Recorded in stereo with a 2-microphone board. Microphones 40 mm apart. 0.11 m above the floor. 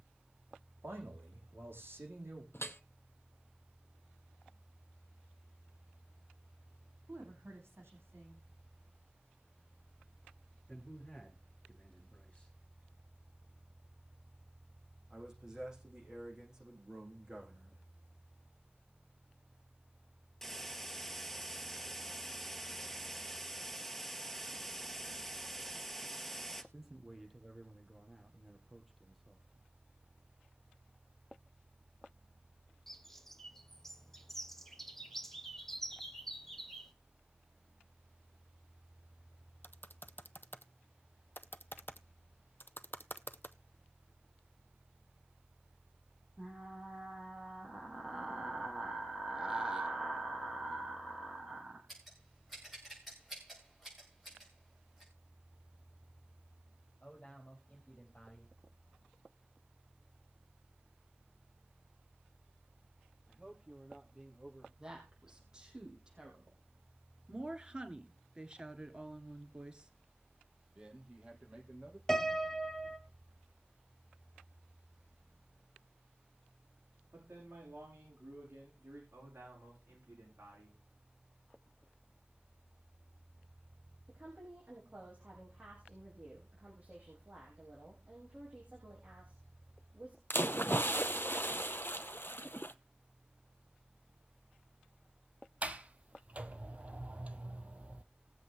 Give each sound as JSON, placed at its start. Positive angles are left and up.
{"t": 0.8, "sound": "a man speaking", "side_deg": -65, "distance_m": 4.5}
{"t": 2.5, "sound": "dripping", "side_deg": 75, "distance_m": 0.9}
{"t": 7.1, "sound": "a woman speaking", "side_deg": -70, "distance_m": 6.0}
{"t": 10.7, "sound": "a man speaking", "side_deg": 30, "distance_m": 5.5}
{"t": 15.1, "sound": "a man speaking", "side_deg": -15, "distance_m": 7.0}
{"t": 20.4, "sound": "a hiss", "side_deg": 10, "distance_m": 0.9}
{"t": 26.7, "sound": "a man speaking", "side_deg": 0, "distance_m": 2.5}
{"t": 32.9, "sound": "a bird", "side_deg": 10, "distance_m": 0.9}
{"t": 39.6, "sound": "typing on a keyboard", "side_deg": 55, "distance_m": 0.6}
{"t": 46.4, "sound": "frying", "side_deg": -15, "distance_m": 4.0}
{"t": 51.9, "sound": "scissors", "side_deg": 0, "distance_m": 4.5}
{"t": 57.0, "sound": "a man speaking", "side_deg": 30, "distance_m": 4.0}
{"t": 63.3, "sound": "a man speaking", "side_deg": -20, "distance_m": 3.5}
{"t": 64.8, "sound": "a woman speaking", "side_deg": -15, "distance_m": 4.0}
{"t": 67.3, "sound": "a woman speaking", "side_deg": -20, "distance_m": 1.6}
{"t": 70.8, "sound": "a man speaking", "side_deg": -20, "distance_m": 3.5}
{"t": 72.1, "sound": "a piano", "side_deg": 10, "distance_m": 0.7}
{"t": 77.1, "sound": "a man speaking", "side_deg": -60, "distance_m": 7.0}
{"t": 79.1, "sound": "a man speaking", "side_deg": -55, "distance_m": 9.5}
{"t": 84.1, "sound": "a woman speaking", "side_deg": -35, "distance_m": 4.5}
{"t": 90.3, "sound": "a splash", "side_deg": 60, "distance_m": 0.6}
{"t": 95.6, "sound": "a sliding door", "side_deg": -35, "distance_m": 0.7}